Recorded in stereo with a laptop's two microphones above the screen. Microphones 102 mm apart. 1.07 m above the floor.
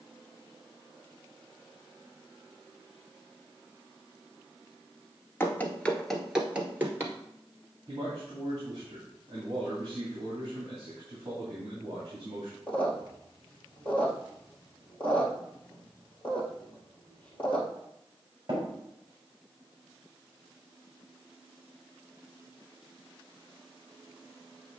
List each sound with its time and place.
5.4 s running footsteps: 25° left (ahead or behind), 1.1 m; by 7.1 s 25° right (ahead or behind), 1.3 m
7.9 s a man speaking: 45° right (ahead or behind), 2.5 m
12.7 s a squeak: 15° left (ahead or behind), 1.4 m
18.5 s tapping: 40° right (ahead or behind), 3.5 m